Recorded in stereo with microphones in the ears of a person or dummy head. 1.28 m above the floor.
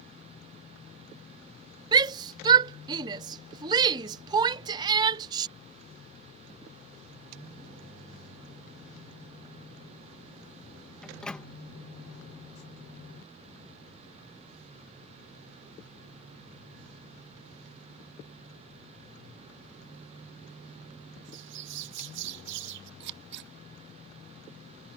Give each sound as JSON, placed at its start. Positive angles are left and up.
{"t": 1.9, "sound": "a shout", "side_deg": -20}
{"t": 11.0, "sound": "a microwave", "side_deg": 0}
{"t": 21.3, "sound": "a bird", "side_deg": -75}
{"t": 23.0, "sound": "scissors", "side_deg": -60}